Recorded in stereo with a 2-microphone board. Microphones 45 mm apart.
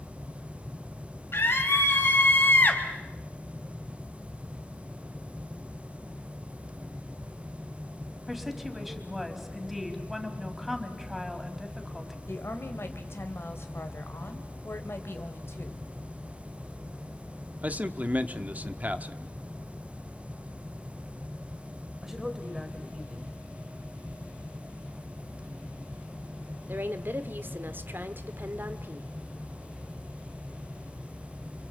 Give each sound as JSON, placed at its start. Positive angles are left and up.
{"t": 1.3, "sound": "a scream", "side_deg": 65, "distance_m": 4.5}
{"t": 8.3, "sound": "a woman speaking", "side_deg": 0, "distance_m": 3.5}
{"t": 12.3, "sound": "a woman speaking", "side_deg": 70, "distance_m": 2.5}
{"t": 17.6, "sound": "a man speaking", "side_deg": -35, "distance_m": 1.1}
{"t": 22.0, "sound": "a man speaking", "side_deg": -10, "distance_m": 2.0}
{"t": 26.7, "sound": "a woman speaking", "side_deg": -50, "distance_m": 1.5}